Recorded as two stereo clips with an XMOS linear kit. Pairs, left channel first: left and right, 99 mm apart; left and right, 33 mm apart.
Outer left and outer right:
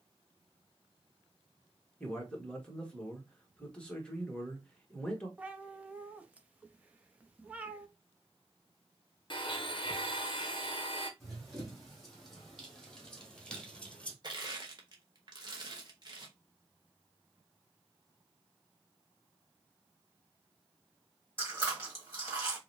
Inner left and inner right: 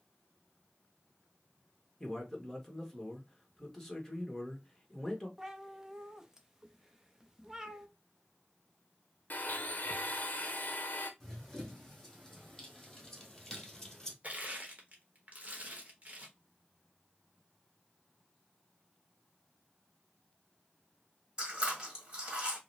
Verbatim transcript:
He wiped the blood from the floor, put the surgery in order, and went on.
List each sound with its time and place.
2.0 s a man speaking: 10° left (ahead or behind), 1.3 m
5.4 s a cat meowing: 15° right (ahead or behind), 0.6 m
9.3 s a blender: 50° left (ahead or behind), 0.7 m
11.2 s running footsteps: centre (ahead or behind), 2.5 m; by 14.1 s 10° left (ahead or behind), 1.2 m
14.2 s crushing: 45° right (ahead or behind), 1.1 m
21.4 s chewing: 25° right (ahead or behind), 1.6 m